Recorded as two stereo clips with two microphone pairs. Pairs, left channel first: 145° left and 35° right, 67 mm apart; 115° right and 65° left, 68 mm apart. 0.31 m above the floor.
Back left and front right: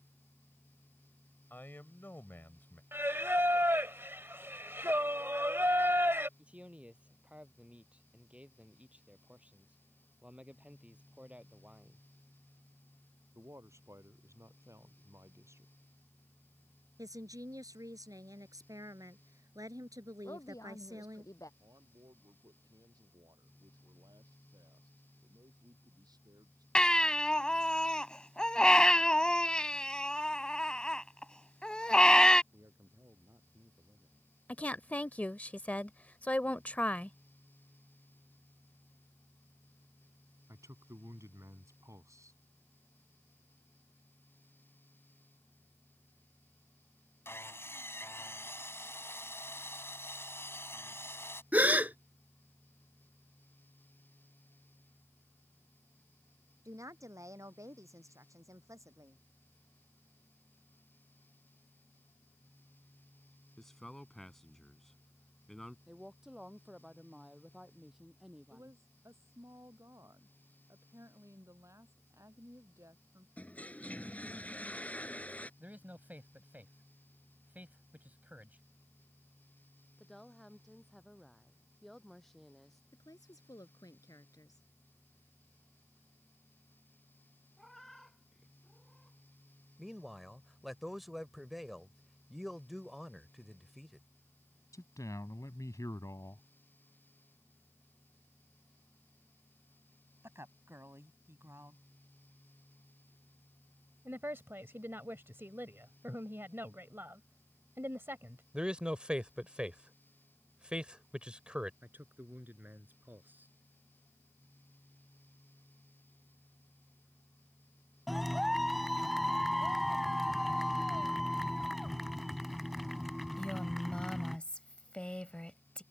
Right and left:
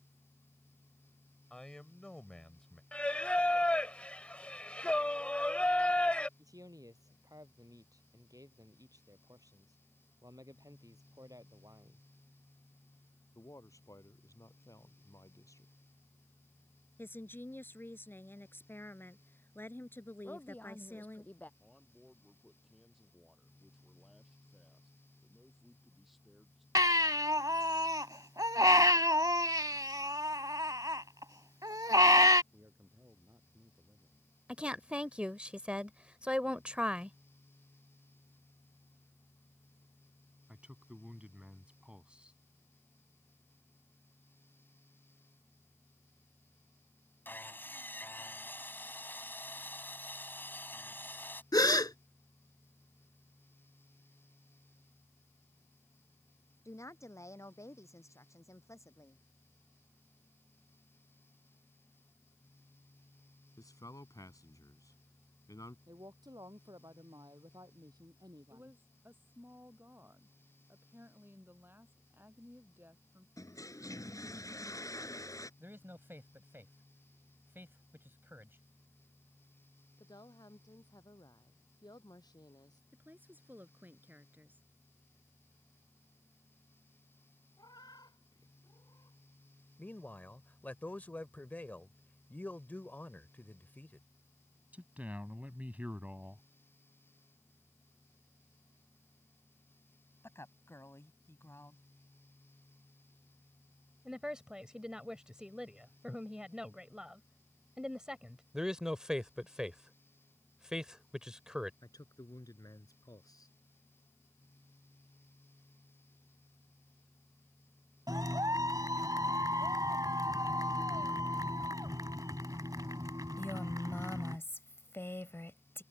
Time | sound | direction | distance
1.5 | a man speaking | 175° left | ?
2.9 | singing | 55° right | ?
6.4 | a man speaking | 40° left | ?
13.3 | a man speaking | 75° right | ?
17.0 | a woman speaking | 55° right | ?
20.2 | a woman speaking | straight behind | ?
21.6 | a man speaking | 20° right | ?
26.8 | a baby crying | 70° left | ?
32.5 | a man speaking | 15° left | ?
34.5 | a woman speaking | 120° left | ?
40.5 | a man speaking | 5° right | ?
47.2 | sawing | 170° right | ?
51.5 | a gasp | 100° right | ?
56.6 | a woman speaking | 70° right | ?
63.6 | a man speaking | 130° right | ?
65.9 | a woman speaking | 50° left | ?
68.5 | a woman speaking | 10° left | ?
73.4 | a toilet flushing | 145° right | ?
75.6 | a man speaking | 25° left | ?
80.0 | a woman speaking | 125° right | ?
82.9 | a woman speaking | 130° left | ?
87.6 | a cat meowing | 125° right | ?
89.8 | a man speaking | 120° right | ?
94.7 | a man speaking | 130° left | ?
100.2 | a woman speaking | 75° right | ?
104.0 | a woman speaking | 5° right | ?
108.5 | a man speaking | 5° left | ?
111.8 | a man speaking | 95° right | ?
118.1 | a clap | 55° left | ?
123.4 | a woman speaking | 145° right | ?